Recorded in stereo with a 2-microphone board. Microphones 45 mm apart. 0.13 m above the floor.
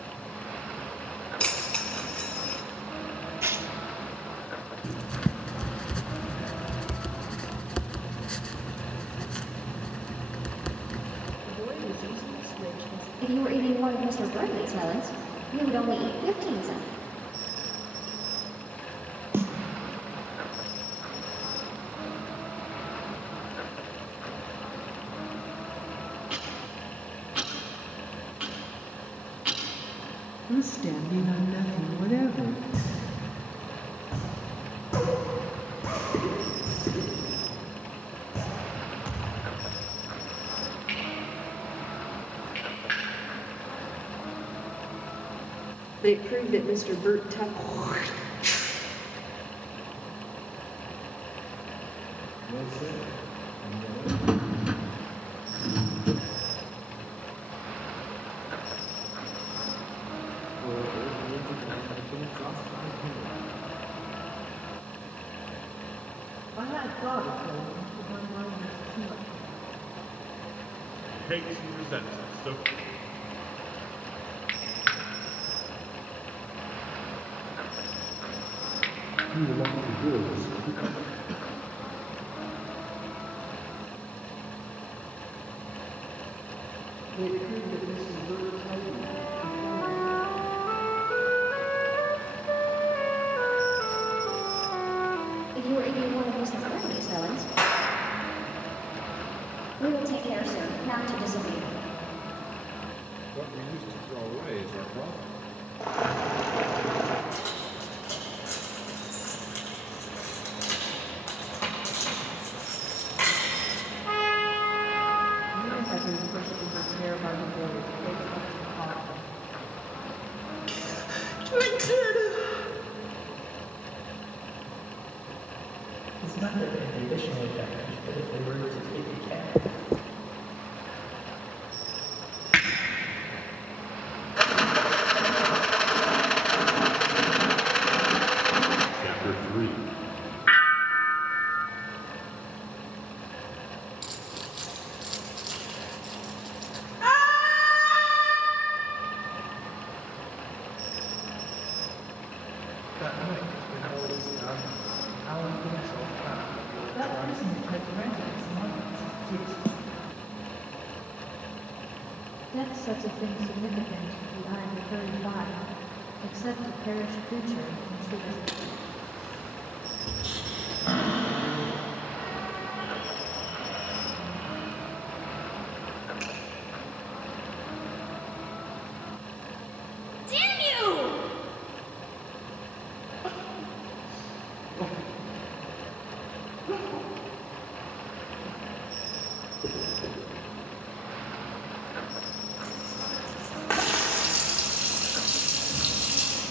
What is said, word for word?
If you were eating one of mister Bradley's salads, you would only eat fifteen cents. We're standing on nothing, whatever. But it proved that Mister Bert Tucker... What's that? I had thought of it, but my mind was too much. I hate to resent it, so... You lock the doors. They proved that Mister Bert Tucker... If you were eating one of mister Bradley's salads, we will take care, sir, not to disappear. What we used to throw away is our problem. I have been pushed in her chair by the boys close up to the coffin. I did! It's not that they're additionally damaged, but if they were to take a cat. Chapter three. That night, when all was done, Alan put himself back. That person had granted his moment to explain. Death such a thing significant to the eye of the thirty-five, except a perished creature considers it.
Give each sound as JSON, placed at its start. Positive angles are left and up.
{"t": 1.4, "sound": "keys jangling", "side_deg": 30, "distance_m": 1.7}
{"t": 3.4, "sound": "tearing paper", "side_deg": -70, "distance_m": 0.7}
{"t": 4.8, "sound": "writing", "side_deg": 20, "distance_m": 0.5}
{"t": 11.5, "sound": "a woman speaking", "side_deg": -35, "distance_m": 1.9}
{"t": 13.2, "sound": "a woman speaking", "side_deg": -20, "distance_m": 4.0}
{"t": 19.3, "sound": "a snare drum", "side_deg": -55, "distance_m": 1.9}
{"t": 26.3, "sound": "ticking", "side_deg": -10, "distance_m": 5.5}
{"t": 30.5, "sound": "a woman speaking", "side_deg": 50, "distance_m": 2.0}
{"t": 32.7, "sound": "a pop", "side_deg": 80, "distance_m": 8.0}
{"t": 39.0, "sound": "a thud", "side_deg": 30, "distance_m": 7.5}
{"t": 40.9, "sound": "cutlery clinking", "side_deg": 55, "distance_m": 8.0}
{"t": 46.0, "sound": "a woman speaking", "side_deg": 45, "distance_m": 1.9}
{"t": 47.6, "sound": "throat clearing", "side_deg": 60, "distance_m": 4.0}
{"t": 52.5, "sound": "a man speaking", "side_deg": 70, "distance_m": 3.5}
{"t": 54.0, "sound": "a drawer", "side_deg": -20, "distance_m": 0.6}
{"t": 60.6, "sound": "a man speaking", "side_deg": -50, "distance_m": 3.0}
{"t": 66.6, "sound": "a woman speaking", "side_deg": -20, "distance_m": 3.5}
{"t": 71.1, "sound": "a man speaking", "side_deg": -30, "distance_m": 1.7}
{"t": 72.7, "sound": "cutlery clinking", "side_deg": 35, "distance_m": 1.2}
{"t": 79.3, "sound": "a man speaking", "side_deg": -50, "distance_m": 4.5}
{"t": 80.8, "sound": "a cough", "side_deg": -10, "distance_m": 3.0}
{"t": 87.1, "sound": "a woman speaking", "side_deg": 5, "distance_m": 6.0}
{"t": 89.0, "sound": "a flute", "side_deg": 65, "distance_m": 2.0}
{"t": 95.5, "sound": "a woman speaking", "side_deg": 25, "distance_m": 5.5}
{"t": 97.6, "sound": "a clap", "side_deg": 55, "distance_m": 2.5}
{"t": 99.8, "sound": "a woman speaking", "side_deg": 75, "distance_m": 6.5}
{"t": 103.3, "sound": "a man speaking", "side_deg": 10, "distance_m": 2.5}
{"t": 105.8, "sound": "boiling", "side_deg": 65, "distance_m": 2.5}
{"t": 107.3, "sound": "keys jangling", "side_deg": 65, "distance_m": 4.5}
{"t": 114.0, "sound": "a trumpet", "side_deg": 45, "distance_m": 4.0}
{"t": 115.5, "sound": "a woman speaking", "side_deg": 35, "distance_m": 4.5}
{"t": 120.7, "sound": "a sneeze", "side_deg": 20, "distance_m": 1.6}
{"t": 126.2, "sound": "a man speaking", "side_deg": 60, "distance_m": 4.5}
{"t": 129.6, "sound": "a dropped coin", "side_deg": 0, "distance_m": 0.5}
{"t": 132.5, "sound": "hammering", "side_deg": 30, "distance_m": 5.0}
{"t": 134.4, "sound": "a rattle", "side_deg": 20, "distance_m": 1.3}
{"t": 139.0, "sound": "a man speaking", "side_deg": 60, "distance_m": 2.5}
{"t": 140.5, "sound": "a bell", "side_deg": 45, "distance_m": 0.9}
{"t": 144.0, "sound": "keys jangling", "side_deg": 0, "distance_m": 3.0}
{"t": 147.0, "sound": "a scream", "side_deg": 75, "distance_m": 7.5}
{"t": 153.0, "sound": "a woman speaking", "side_deg": 0, "distance_m": 7.0}
{"t": 156.9, "sound": "a woman speaking", "side_deg": 30, "distance_m": 9.5}
{"t": 159.7, "sound": "a snare drum", "side_deg": 40, "distance_m": 1.1}
{"t": 162.5, "sound": "a woman speaking", "side_deg": 65, "distance_m": 5.0}
{"t": 168.5, "sound": "writing", "side_deg": -5, "distance_m": 6.0}
{"t": 170.8, "sound": "a cupboard door", "side_deg": 70, "distance_m": 9.5}
{"t": 176.2, "sound": "a finger snap", "side_deg": -5, "distance_m": 7.5}
{"t": 180.3, "sound": "a shout", "side_deg": 50, "distance_m": 2.5}
{"t": 183.2, "sound": "crying", "side_deg": 45, "distance_m": 5.5}
{"t": 189.6, "sound": "a dropped coin", "side_deg": 80, "distance_m": 5.5}
{"t": 193.8, "sound": "a running tap", "side_deg": -30, "distance_m": 3.5}